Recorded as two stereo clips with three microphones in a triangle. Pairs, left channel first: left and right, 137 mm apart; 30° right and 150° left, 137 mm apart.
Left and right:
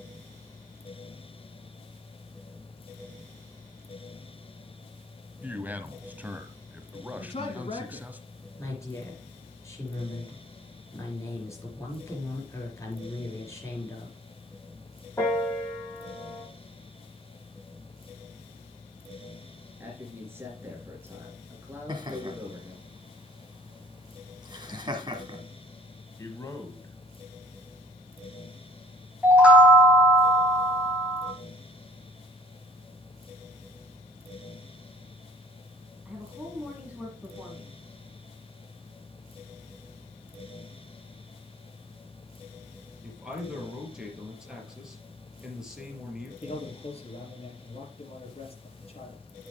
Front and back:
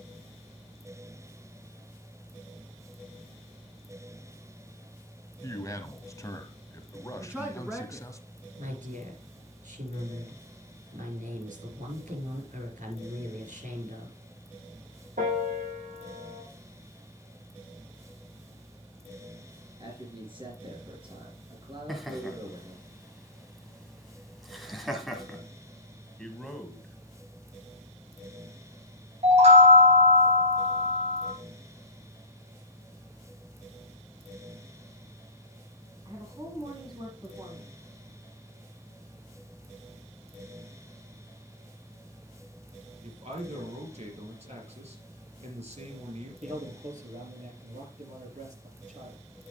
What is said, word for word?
You animals turn if the rush is unsuccessful. My dear, she murmured, my name's the one thing on earth I'm really ashamed of. After he'd sat there for a time, a cloud floated over him. He rode. I have a whole morning's work before me. If either rotate on its axis in the same or near, he held him closer around the neck and rocked him on her breast like a child.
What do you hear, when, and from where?
5.4 s a man speaking: 30° right, 1.1 m
7.2 s a man speaking: 70° left, 1.6 m
8.6 s a woman speaking: 160° left, 5 m
15.2 s a piano: 160° left, 4.5 m
19.8 s a man speaking: 160° right, 3.5 m
21.9 s laughter: 120° right, 1.2 m
26.2 s a man speaking: 50° left, 1.6 m
29.2 s a chime: 170° right, 1.8 m
36.0 s a woman speaking: 165° right, 2 m
43.0 s a man speaking: 175° right, 4 m
46.4 s a man speaking: 130° left, 4 m